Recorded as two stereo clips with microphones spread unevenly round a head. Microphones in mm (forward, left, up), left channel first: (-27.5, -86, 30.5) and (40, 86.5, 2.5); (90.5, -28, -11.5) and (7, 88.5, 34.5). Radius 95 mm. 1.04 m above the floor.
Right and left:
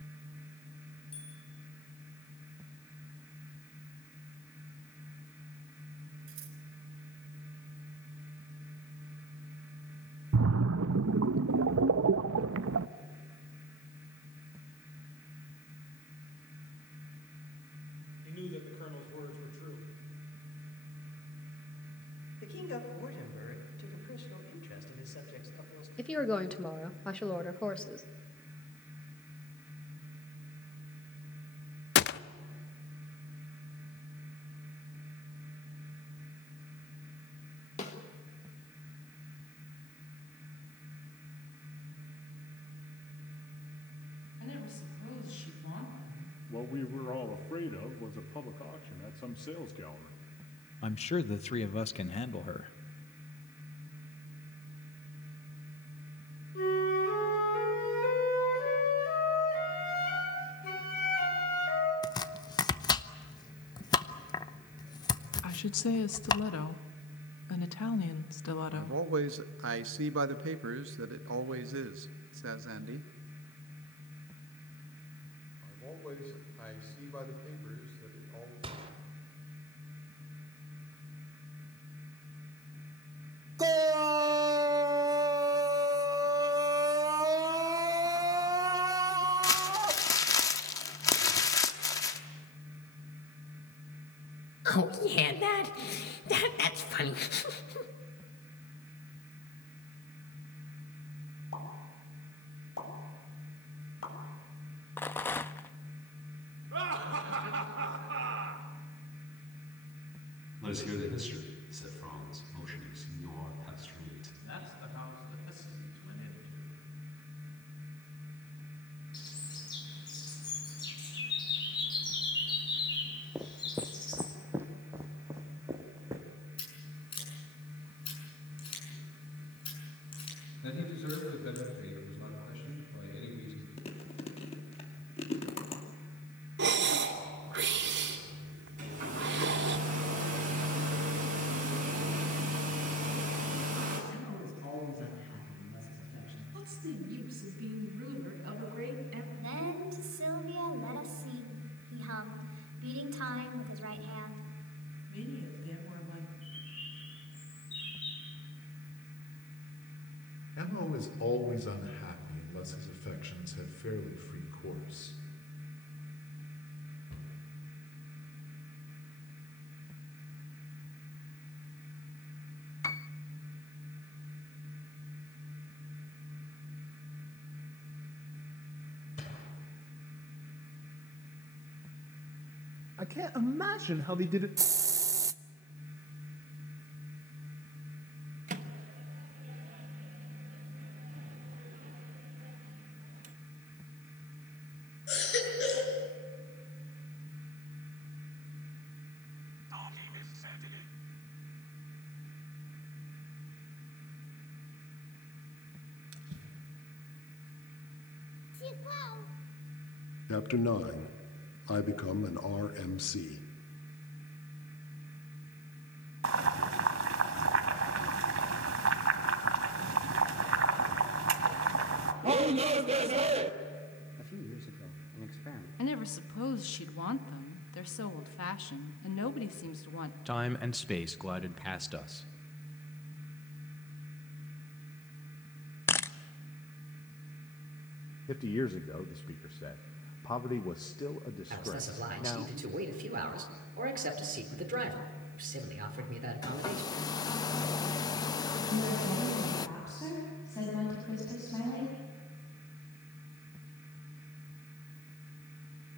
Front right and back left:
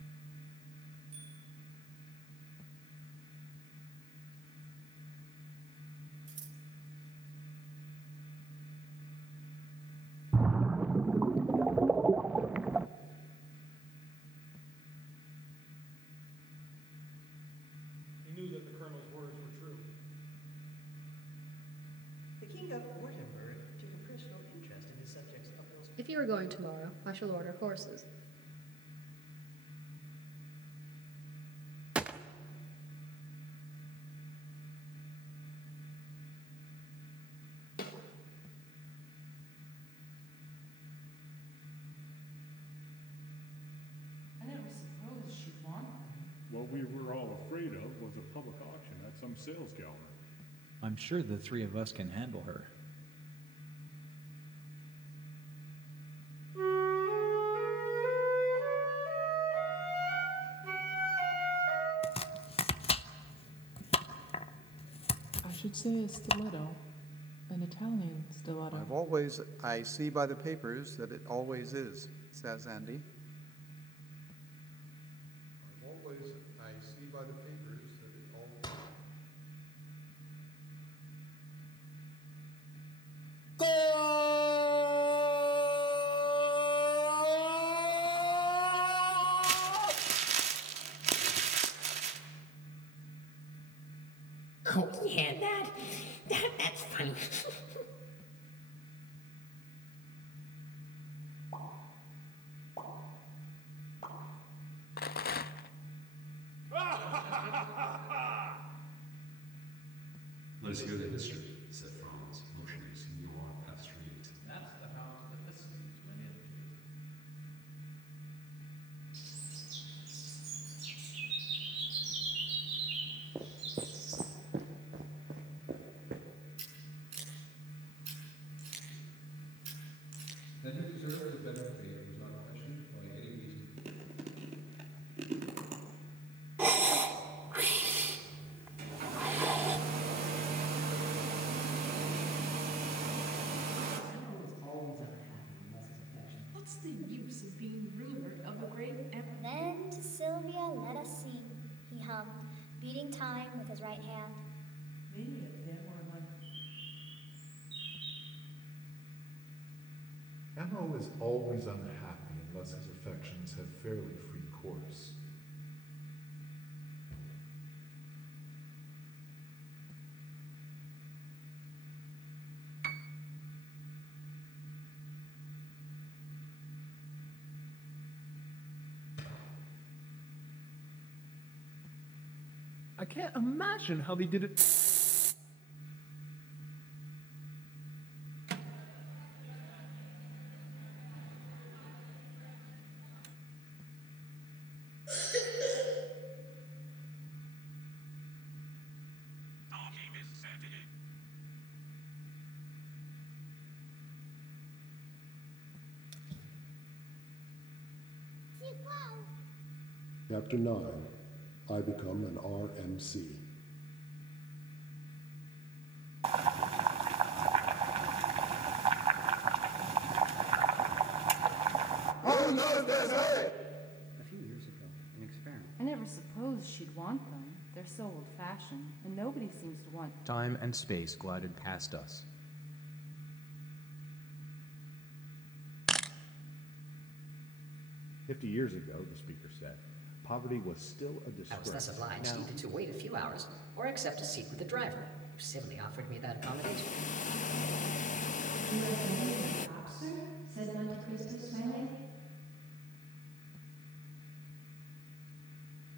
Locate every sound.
1.1 s a bicycle bell: 175° right, 8.5 m
6.3 s scissors: 90° left, 4 m
10.3 s a splash: 45° left, 0.5 m
18.2 s a man speaking: 165° right, 5 m
22.4 s a man speaking: 75° right, 5.5 m
26.0 s a woman speaking: 160° left, 1.5 m
31.9 s a gunshot: 150° right, 0.5 m
37.8 s a snare drum: 55° right, 3.5 m
44.4 s a woman speaking: 145° right, 7.5 m
46.5 s a man speaking: 40° right, 1.6 m
50.8 s a man speaking: 170° right, 0.8 m
56.5 s a flute: 155° right, 6.5 m
62.0 s chopping: 40° right, 0.9 m
65.4 s a woman speaking: 120° right, 1.1 m
68.7 s a man speaking: 55° left, 1.1 m
75.6 s a man speaking: 165° left, 4 m
78.6 s a gunshot: 5° left, 3 m
83.6 s a shout: straight ahead, 2 m
89.4 s crumpling: 175° left, 1.1 m
94.7 s laughter: 75° right, 1.4 m
101.5 s a pop: 120° right, 6.5 m
105.0 s a rattle: 35° right, 0.7 m
106.7 s laughter: 95° left, 3.5 m
110.6 s a man speaking: 160° left, 7.5 m
114.4 s a man speaking: 105° right, 7.5 m
119.1 s a bird: straight behind, 6 m
123.3 s footsteps: 165° left, 1.2 m; by 126.2 s 145° left, 3.5 m
126.6 s scissors: 175° right, 7 m
130.6 s a man speaking: 100° right, 5.5 m
133.8 s chewing: 175° right, 3 m
136.6 s breathing: 45° left, 3 m
138.8 s a hair dryer: 120° left, 10 m
144.1 s a man speaking: 140° right, 9 m
146.5 s a woman speaking: 110° left, 7.5 m
149.3 s a woman speaking: 80° left, 4 m
155.1 s a woman speaking: 135° right, 6.5 m
156.4 s a bird: 170° right, 7 m
160.6 s a man speaking: 145° right, 3.5 m
167.1 s a cupboard door: 105° right, 4.5 m
172.8 s a piano: 170° left, 0.6 m
179.2 s a gunshot: 60° right, 6.5 m
183.0 s a man speaking: 5° left, 0.8 m
184.6 s a hiss: 140° left, 0.5 m
188.5 s a microwave: 115° left, 1.2 m
195.1 s a baby crying: 145° right, 8 m
199.7 s whispering: 135° left, 1.2 m
206.1 s a splash: 90° left, 4.5 m
208.5 s a child speaking: 170° right, 1.1 m
210.3 s a man speaking: 120° right, 1.6 m
216.2 s boiling: 90° left, 1.9 m
222.2 s a shout: 10° left, 1.5 m
224.2 s a man speaking: 175° left, 1.7 m
225.8 s a woman speaking: 130° right, 1.5 m
230.2 s a man speaking: 15° right, 0.7 m
235.9 s a camera shutter: 30° right, 0.6 m
238.3 s a man speaking: 40° right, 0.9 m
241.5 s a man speaking: 115° left, 4 m
246.4 s a hair dryer: 40° right, 0.6 m
248.7 s a woman speaking: 175° left, 7 m